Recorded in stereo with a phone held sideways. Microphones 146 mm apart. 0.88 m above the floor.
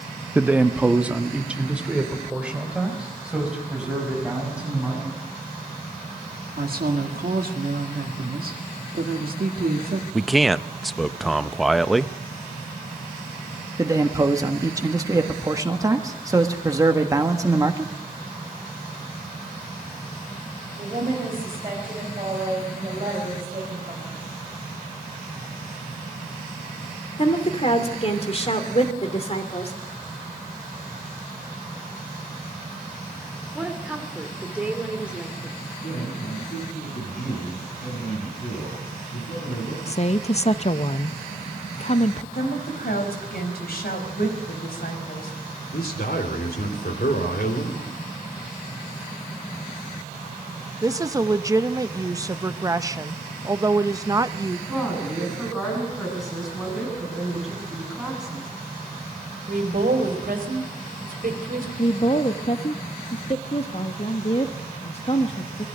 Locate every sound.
0.3 s a man speaking: 10° right (ahead or behind), 0.7 m; by 5.2 s 5° right (ahead or behind), 7.5 m
6.6 s a woman speaking: 70° right (ahead or behind), 2 m
10.1 s a man speaking: centre (ahead or behind), 0.5 m
13.8 s a man speaking: 20° right (ahead or behind), 1.6 m
20.8 s a woman speaking: 30° right (ahead or behind), 5.5 m
27.2 s a woman speaking: 40° left (ahead or behind), 2.5 m
33.5 s a woman speaking: 10° right (ahead or behind), 3 m
35.8 s a man speaking: 65° left (ahead or behind), 9.5 m
39.9 s a woman speaking: 45° left (ahead or behind), 0.7 m
42.4 s a woman speaking: 85° left, 4.5 m
45.7 s a man speaking: 75° left (ahead or behind), 3.5 m
50.8 s a woman speaking: 20° right (ahead or behind), 0.7 m
54.7 s a woman speaking: centre (ahead or behind), 8.5 m
59.5 s a woman speaking: 65° right (ahead or behind), 4 m
61.8 s a woman speaking: 40° left (ahead or behind), 1.2 m